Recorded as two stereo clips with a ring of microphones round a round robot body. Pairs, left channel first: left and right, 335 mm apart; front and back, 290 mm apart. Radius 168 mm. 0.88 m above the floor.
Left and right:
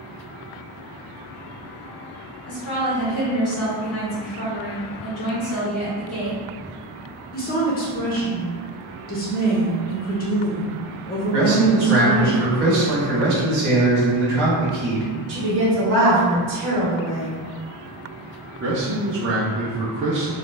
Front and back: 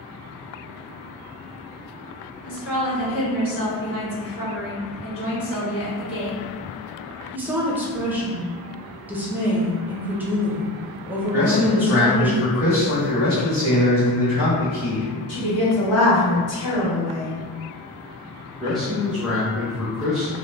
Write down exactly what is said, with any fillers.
Estrella had hidden herself behind some shrubbery and joined Sylvia at the gate. He saw an expression, dismay, incredulity. Residents rampaged for Chris like the rest of the sailors in the trunk we keep. She began to laugh in a terrible way. Residents rampaged for Chris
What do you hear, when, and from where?
2.4 s a woman speaking: 40° left, 1.9 m
7.3 s a woman speaking: 105° left, 0.7 m
11.3 s a man speaking: 55° right, 1.4 m
15.3 s a woman speaking: 45° right, 1.3 m
18.6 s a man speaking: 95° right, 0.5 m